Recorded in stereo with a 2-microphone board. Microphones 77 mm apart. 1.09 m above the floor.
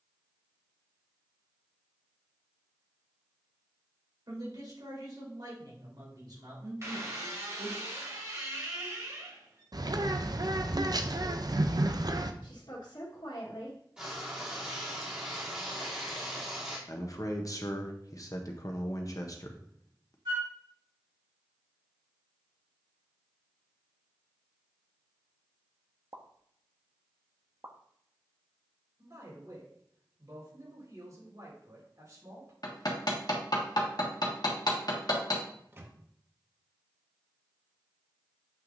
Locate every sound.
4.3 s a man speaking: 60° right (ahead or behind), 3.5 m
6.8 s a squeak: 40° right (ahead or behind), 3 m
9.7 s a bird: 55° right (ahead or behind), 0.5 m
12.4 s a woman speaking: 65° left (ahead or behind), 1.4 m
14.0 s frying: 10° right (ahead or behind), 3 m
16.9 s a man speaking: 45° left (ahead or behind), 0.8 m
20.2 s a flute: 75° right (ahead or behind), 2 m
26.1 s a pop: 40° right (ahead or behind), 0.8 m
29.0 s a man speaking: 45° right (ahead or behind), 4 m
32.6 s hammering: 60° left (ahead or behind), 1.4 m
35.5 s a microwave: 30° right (ahead or behind), 0.9 m